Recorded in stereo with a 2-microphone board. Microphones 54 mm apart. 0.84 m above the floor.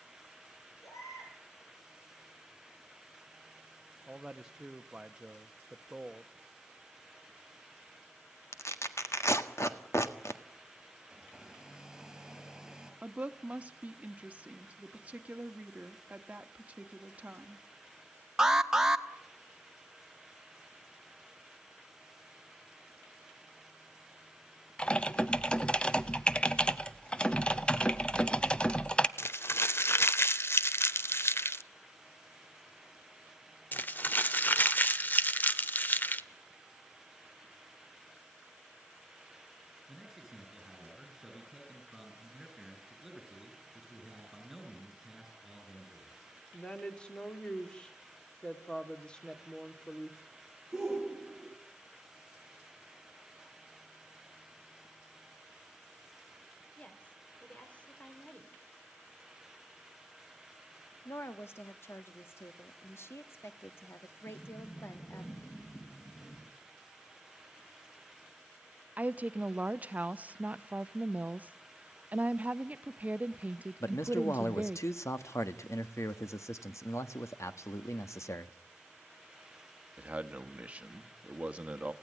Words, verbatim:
All that is true, replied Joe, but gold. A book must be interesting to the particular reader at that particular time. The next example, however, shall be taken from an interference with liberty, which we have by no means passed altogether. Then it's no use, said Father De Smet mournfully. Yes, it asks if I'm ready. Nora was to have charge of this table, and she expected to have a great deal of fun after. I have taken a large house not far from the mills, and I am having it prepared and painted. But Mister Waller was too soft-hearted to interfere with his assistants unless it was absolutely necessary. It had no mission. It wasn't at all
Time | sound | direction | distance
0.8 | a baby crying | 85° left | 9 m
4.1 | a man speaking | 15° right (ahead or behind) | 0.8 m
8.5 | tearing paper | 60° left (ahead or behind) | 1.6 m
11.1 | a hair dryer | 10° right (ahead or behind) | 5 m
13.0 | a woman speaking | 25° right (ahead or behind) | 1.6 m
18.4 | an alarm | 10° right (ahead or behind) | 1.2 m
24.8 | typing on a keyboard | 20° left (ahead or behind) | 0.7 m
29.2 | crumpling | 50° left (ahead or behind) | 0.7 m
33.7 | crumpling | 35° left (ahead or behind) | 0.9 m
39.9 | a man speaking | 5° right (ahead or behind) | 8.5 m
46.5 | a woman speaking | 15° left (ahead or behind) | 2.5 m
50.7 | a shout | 10° right (ahead or behind) | 1.9 m
56.8 | a woman speaking | 25° left (ahead or behind) | 3.5 m
61.0 | a woman speaking | 50° left (ahead or behind) | 1.4 m
64.3 | a sliding door | 25° left (ahead or behind) | 8.5 m
69.0 | a woman speaking | 30° right (ahead or behind) | 0.7 m
73.8 | a man speaking | 60° left (ahead or behind) | 1.2 m
80.0 | a man speaking | 25° right (ahead or behind) | 1.4 m